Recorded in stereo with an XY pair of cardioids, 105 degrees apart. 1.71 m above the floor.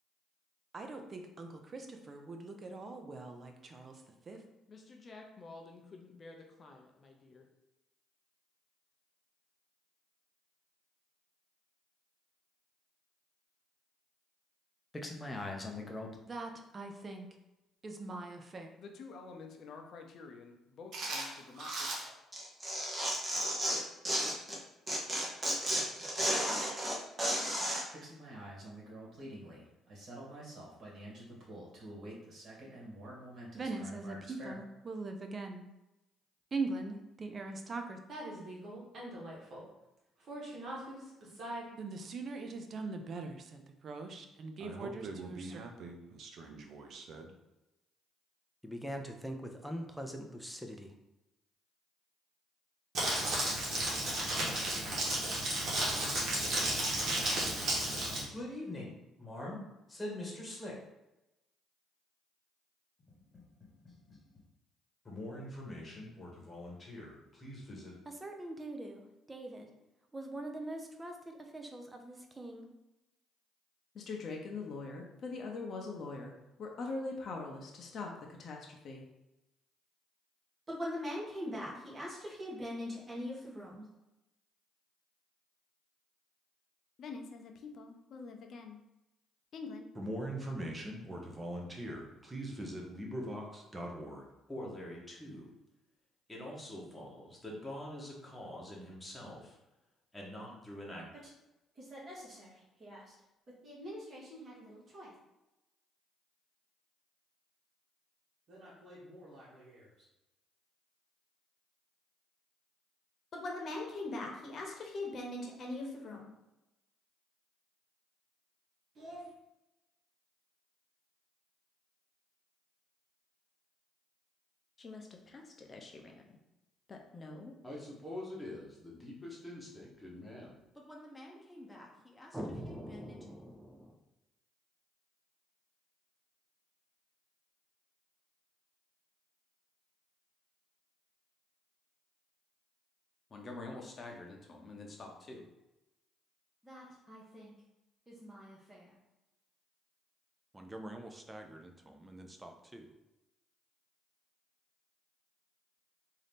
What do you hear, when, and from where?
0.7 s a woman speaking: 40° right, 0.6 m
4.7 s a woman speaking: 30° left, 0.6 m
14.9 s a man speaking: 15° left, 0.7 m
16.3 s a woman speaking: 35° right, 0.6 m
18.8 s a man speaking: 55° left, 0.7 m
20.9 s chewing: 65° right, 0.9 m
22.3 s tearing paper: 25° right, 1.0 m
27.9 s a man speaking: 55° right, 2 m
33.5 s a woman speaking: 35° right, 0.5 m
38.1 s a woman speaking: 55° right, 1.6 m
41.8 s a woman speaking: 50° right, 0.5 m
44.6 s a man speaking: 60° right, 0.7 m
48.6 s a man speaking: 5° right, 0.5 m
53.0 s crumpling: 60° right, 1.5 m
58.3 s a man speaking: straight ahead, 1.7 m
63.0 s tapping: 35° left, 1.3 m
65.0 s a man speaking: 25° left, 1.3 m
68.0 s a woman speaking: 20° right, 0.6 m
74.0 s a woman speaking: 45° left, 0.7 m
80.7 s a woman speaking: 25° right, 1.7 m
87.0 s a woman speaking: 55° left, 0.6 m
90.0 s a man speaking: 20° right, 0.9 m
94.5 s a man speaking: 5° left, 1.3 m
101.1 s a woman speaking: 40° right, 2 m
103.6 s a woman speaking: 40° right, 1.4 m
108.5 s a man speaking: 65° right, 1.3 m
113.3 s a woman speaking: 45° left, 1.1 m
119.0 s a child speaking: 50° right, 1.7 m
124.8 s a woman speaking: 30° left, 0.7 m
127.6 s a man speaking: 5° left, 1.3 m
130.8 s a woman speaking: 5° left, 1.0 m
132.3 s an explosion: 10° right, 0.5 m
143.3 s a man speaking: 30° left, 0.9 m
146.6 s a woman speaking: 15° right, 0.9 m
150.5 s a man speaking: 20° right, 0.5 m